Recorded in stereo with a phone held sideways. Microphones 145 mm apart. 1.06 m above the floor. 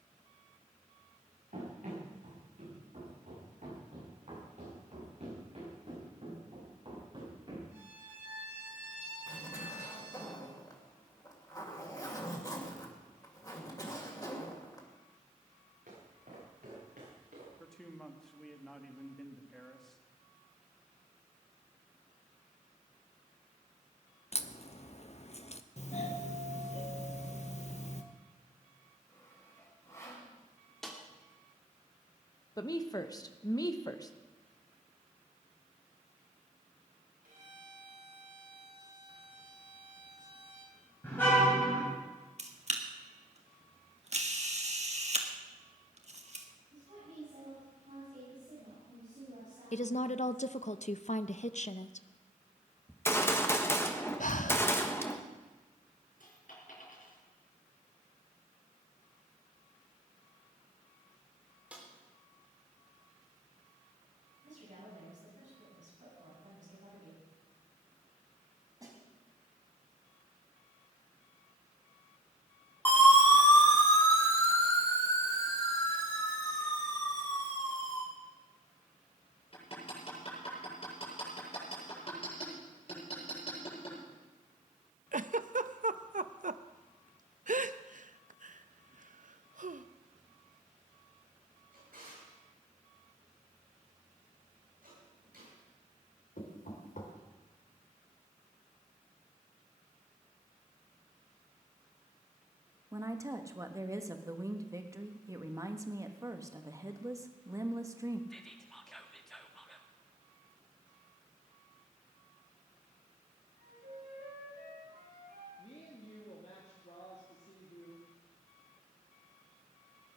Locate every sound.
1.5 s running footsteps: 60° right (ahead or behind), 9.5 m; by 7.6 s 35° right (ahead or behind), 8.5 m
7.7 s a violin: 15° right (ahead or behind), 7 m
9.3 s a zipper: 25° left (ahead or behind), 2.5 m
15.9 s footsteps: 70° right (ahead or behind), 8 m; by 17.5 s 80° right, 8.5 m
17.6 s a man speaking: 5° left (ahead or behind), 1.7 m
24.3 s a crack: 50° left (ahead or behind), 0.8 m
25.8 s a doorbell: 55° left (ahead or behind), 1.1 m
29.1 s sawing: 20° left (ahead or behind), 6 m
30.8 s a snare drum: 5° left (ahead or behind), 2.5 m
32.6 s a woman speaking: 25° left (ahead or behind), 1.1 m
37.2 s a violin: 80° right, 8.5 m
41.0 s a car horn: 15° left (ahead or behind), 7.5 m
42.4 s a camera shutter: 50° right (ahead or behind), 1.8 m
46.7 s a woman speaking: 60° right (ahead or behind), 7 m
49.7 s a woman speaking: 55° left (ahead or behind), 0.6 m
52.9 s a gunshot: 15° left (ahead or behind), 1.2 m
54.2 s breathing: 65° left (ahead or behind), 0.8 m
56.2 s a dropped coin: 65° left (ahead or behind), 4 m
61.7 s a snare drum: 10° right (ahead or behind), 3.5 m
64.4 s a woman speaking: 60° right (ahead or behind), 8.5 m
68.8 s a snare drum: 25° right (ahead or behind), 3.5 m
72.8 s a siren: 15° left (ahead or behind), 4.5 m; by 78.0 s 30° left (ahead or behind), 8 m
79.5 s hammering: 40° left (ahead or behind), 8 m
85.1 s a giggle: 65° right (ahead or behind), 0.5 m
91.7 s a drawer: 85° right, 9.5 m
96.4 s knocking: 75° left (ahead or behind), 2.5 m
102.9 s a woman speaking: 20° right (ahead or behind), 1.3 m
108.3 s whispering: 5° left (ahead or behind), 1.8 m
113.6 s a flute: 85° right, 9 m
115.6 s a woman speaking: 50° left (ahead or behind), 2 m